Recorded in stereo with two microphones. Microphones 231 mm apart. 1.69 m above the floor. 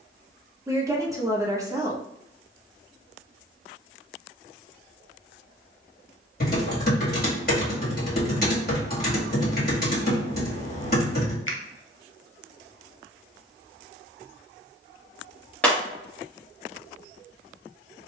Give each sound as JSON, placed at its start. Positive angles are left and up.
{"t": 0.7, "sound": "a woman speaking", "side_deg": -15, "distance_m": 0.8}
{"t": 6.4, "sound": "typing on a keyboard", "side_deg": 40, "distance_m": 1.7}
{"t": 11.5, "sound": "a finger snap", "side_deg": 60, "distance_m": 0.6}
{"t": 15.6, "sound": "breaking glass", "side_deg": 5, "distance_m": 1.3}